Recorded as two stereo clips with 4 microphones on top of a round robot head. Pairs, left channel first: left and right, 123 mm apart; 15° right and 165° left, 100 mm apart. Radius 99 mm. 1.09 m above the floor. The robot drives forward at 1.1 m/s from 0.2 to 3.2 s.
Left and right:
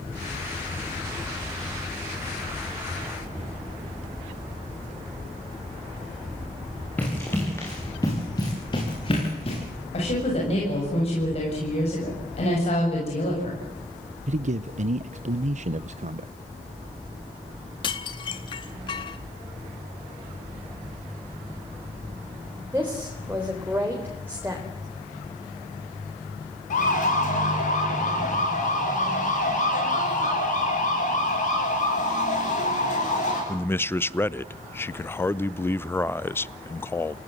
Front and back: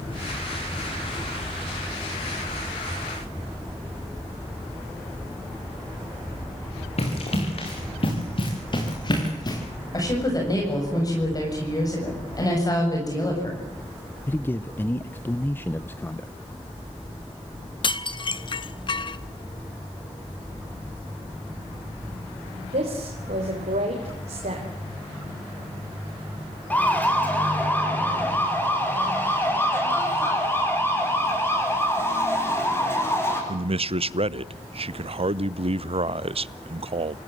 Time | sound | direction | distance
7.0 | running footsteps | 10° left | 7.5 m
9.9 | a woman speaking | 40° left | 7.5 m
14.3 | a man speaking | 80° right | 0.7 m
17.8 | dishes clattering | 30° left | 1.0 m
22.7 | a woman speaking | 165° right | 3.5 m
26.7 | a siren | 60° left | 5.5 m
33.5 | a man speaking | 160° left | 0.8 m